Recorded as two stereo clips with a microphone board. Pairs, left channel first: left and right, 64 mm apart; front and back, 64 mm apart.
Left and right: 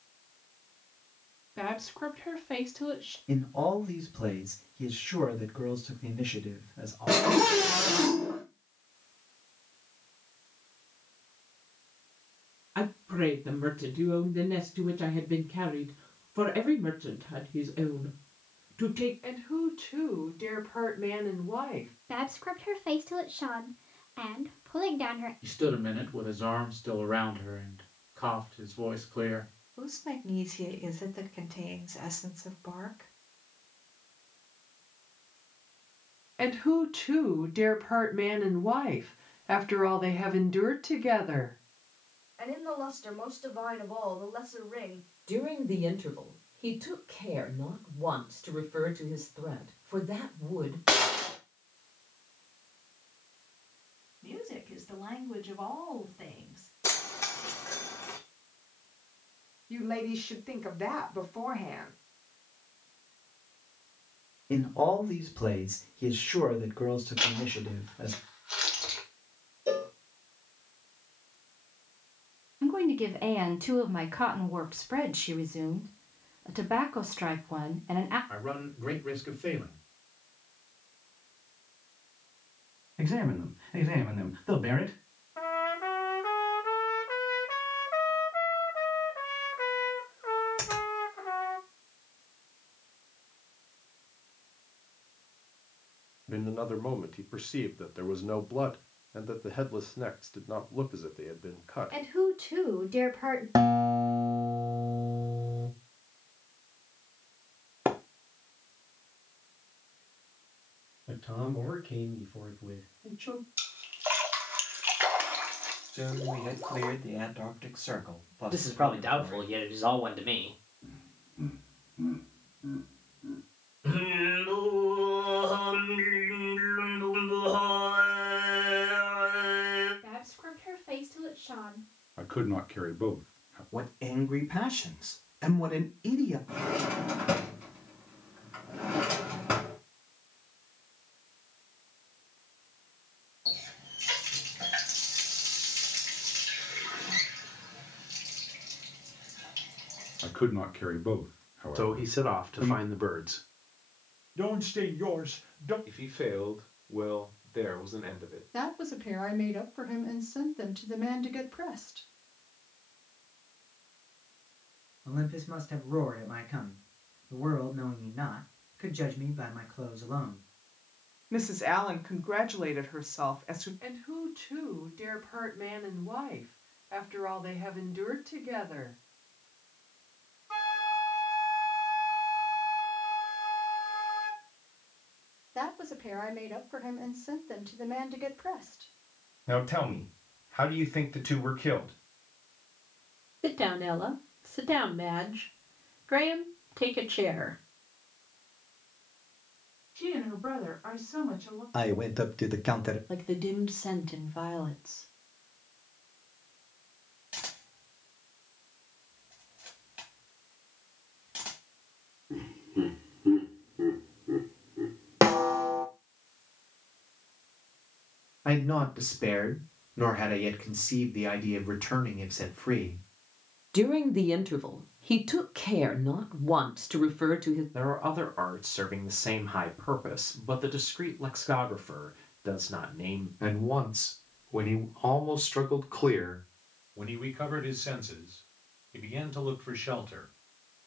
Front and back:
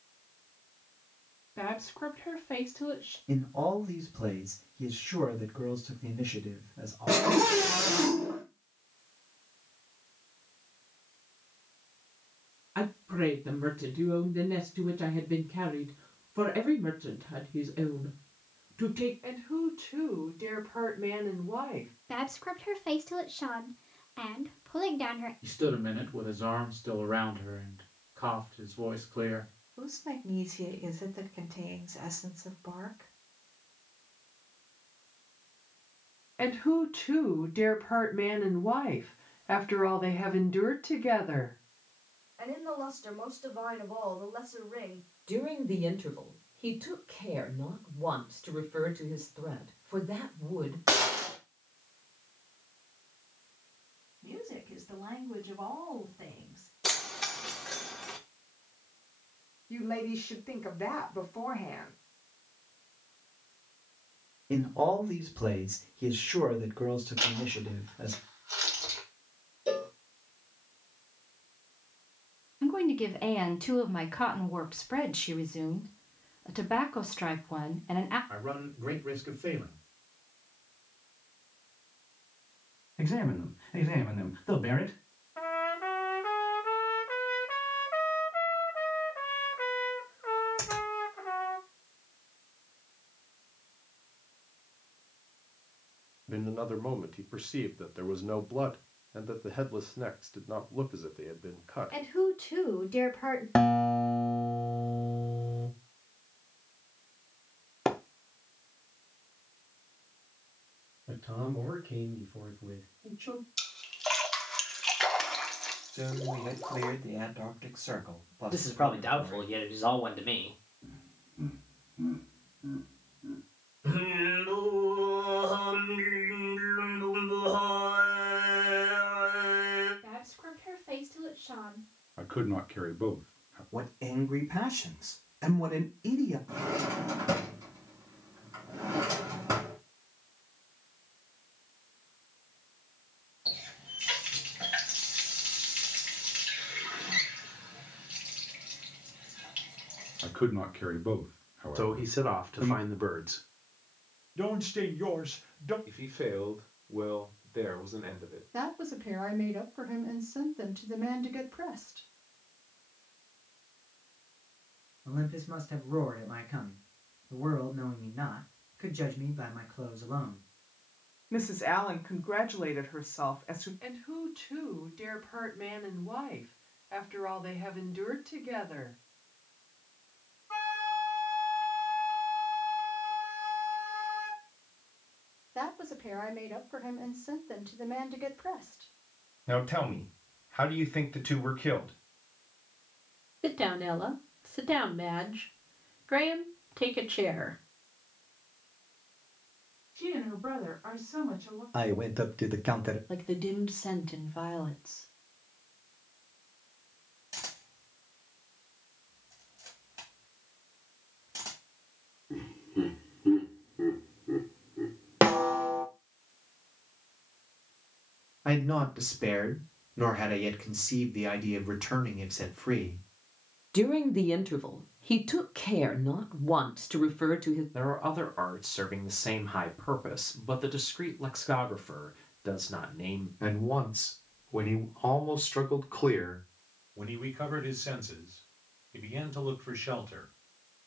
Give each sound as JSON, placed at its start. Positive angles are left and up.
{"t": 1.6, "sound": "a woman speaking", "azimuth_deg": 5, "distance_m": 0.8}
{"t": 3.3, "sound": "a man speaking", "azimuth_deg": 175, "distance_m": 3.0}
{"t": 7.1, "sound": "a scream", "azimuth_deg": -165, "distance_m": 1.2}
{"t": 12.8, "sound": "a woman speaking", "azimuth_deg": -135, "distance_m": 2.5}
{"t": 19.2, "sound": "a woman speaking", "azimuth_deg": 165, "distance_m": 1.5}
{"t": 22.1, "sound": "a woman speaking", "azimuth_deg": -75, "distance_m": 0.7}
{"t": 25.4, "sound": "a man speaking", "azimuth_deg": -170, "distance_m": 3.0}
{"t": 29.8, "sound": "a woman speaking", "azimuth_deg": 175, "distance_m": 1.4}
{"t": 36.4, "sound": "a woman speaking", "azimuth_deg": -10, "distance_m": 0.7}
{"t": 42.4, "sound": "a woman speaking", "azimuth_deg": -175, "distance_m": 2.5}
{"t": 45.3, "sound": "a woman speaking", "azimuth_deg": -125, "distance_m": 1.7}
{"t": 50.9, "sound": "a gunshot", "azimuth_deg": -165, "distance_m": 2.0}
{"t": 54.2, "sound": "a woman speaking", "azimuth_deg": -175, "distance_m": 4.0}
{"t": 56.8, "sound": "keys jangling", "azimuth_deg": 85, "distance_m": 0.6}
{"t": 59.7, "sound": "a woman speaking", "azimuth_deg": -5, "distance_m": 1.4}
{"t": 64.5, "sound": "a man speaking", "azimuth_deg": 135, "distance_m": 1.4}
{"t": 67.2, "sound": "a zipper", "azimuth_deg": -160, "distance_m": 1.2}
{"t": 69.7, "sound": "a cowbell", "azimuth_deg": -115, "distance_m": 0.6}
{"t": 72.6, "sound": "a woman speaking", "azimuth_deg": -60, "distance_m": 0.9}
{"t": 78.3, "sound": "a man speaking", "azimuth_deg": -170, "distance_m": 2.0}
{"t": 83.0, "sound": "a man speaking", "azimuth_deg": -35, "distance_m": 1.7}
{"t": 85.4, "sound": "a trumpet", "azimuth_deg": 55, "distance_m": 0.7}
{"t": 90.6, "sound": "a finger snap", "azimuth_deg": -160, "distance_m": 2.5}
{"t": 96.3, "sound": "a man speaking", "azimuth_deg": 140, "distance_m": 0.6}
{"t": 101.9, "sound": "a woman speaking", "azimuth_deg": -55, "distance_m": 1.6}
{"t": 103.5, "sound": "a guitar", "azimuth_deg": -80, "distance_m": 0.7}
{"t": 107.8, "sound": "a splash", "azimuth_deg": -80, "distance_m": 0.6}
{"t": 111.1, "sound": "a man speaking", "azimuth_deg": 180, "distance_m": 2.5}
{"t": 113.6, "sound": "a splash", "azimuth_deg": -80, "distance_m": 0.6}
{"t": 115.9, "sound": "a man speaking", "azimuth_deg": -165, "distance_m": 3.0}
{"t": 118.5, "sound": "a man speaking", "azimuth_deg": -40, "distance_m": 0.9}
{"t": 120.8, "sound": "laughter", "azimuth_deg": 155, "distance_m": 2.0}
{"t": 123.8, "sound": "singing", "azimuth_deg": -160, "distance_m": 3.5}
{"t": 130.0, "sound": "a woman speaking", "azimuth_deg": -150, "distance_m": 2.5}
{"t": 132.2, "sound": "a man speaking", "azimuth_deg": -165, "distance_m": 0.8}
{"t": 133.7, "sound": "a man speaking", "azimuth_deg": 170, "distance_m": 2.5}
{"t": 136.5, "sound": "a drawer", "azimuth_deg": -155, "distance_m": 2.5}
{"t": 143.4, "sound": "a running tap", "azimuth_deg": -115, "distance_m": 1.5}
{"t": 150.2, "sound": "a man speaking", "azimuth_deg": 150, "distance_m": 1.1}
{"t": 151.8, "sound": "a man speaking", "azimuth_deg": -145, "distance_m": 0.9}
{"t": 154.4, "sound": "a man speaking", "azimuth_deg": -100, "distance_m": 1.0}
{"t": 155.9, "sound": "a man speaking", "azimuth_deg": -155, "distance_m": 1.2}
{"t": 158.5, "sound": "a woman speaking", "azimuth_deg": 180, "distance_m": 1.5}
{"t": 165.1, "sound": "a man speaking", "azimuth_deg": -145, "distance_m": 3.0}
{"t": 171.3, "sound": "a woman speaking", "azimuth_deg": -20, "distance_m": 0.8}
{"t": 173.8, "sound": "a woman speaking", "azimuth_deg": -105, "distance_m": 1.6}
{"t": 180.5, "sound": "a flute", "azimuth_deg": -10, "distance_m": 1.6}
{"t": 185.6, "sound": "a woman speaking", "azimuth_deg": -140, "distance_m": 1.9}
{"t": 189.5, "sound": "a man speaking", "azimuth_deg": 60, "distance_m": 1.5}
{"t": 193.4, "sound": "a woman speaking", "azimuth_deg": -120, "distance_m": 1.2}
{"t": 199.9, "sound": "a woman speaking", "azimuth_deg": -155, "distance_m": 3.0}
{"t": 201.7, "sound": "a man speaking", "azimuth_deg": 160, "distance_m": 0.7}
{"t": 203.1, "sound": "a woman speaking", "azimuth_deg": 45, "distance_m": 1.0}
{"t": 207.3, "sound": "a camera shutter", "azimuth_deg": -155, "distance_m": 1.7}
{"t": 212.3, "sound": "laughter", "azimuth_deg": -90, "distance_m": 1.1}
{"t": 215.2, "sound": "a snare drum", "azimuth_deg": -125, "distance_m": 0.7}
{"t": 218.4, "sound": "a man speaking", "azimuth_deg": 115, "distance_m": 1.4}
{"t": 223.7, "sound": "a woman speaking", "azimuth_deg": -40, "distance_m": 0.7}
{"t": 227.7, "sound": "a man speaking", "azimuth_deg": -100, "distance_m": 0.8}
{"t": 233.4, "sound": "a man speaking", "azimuth_deg": 45, "distance_m": 1.1}
{"t": 237.0, "sound": "a man speaking", "azimuth_deg": -145, "distance_m": 1.7}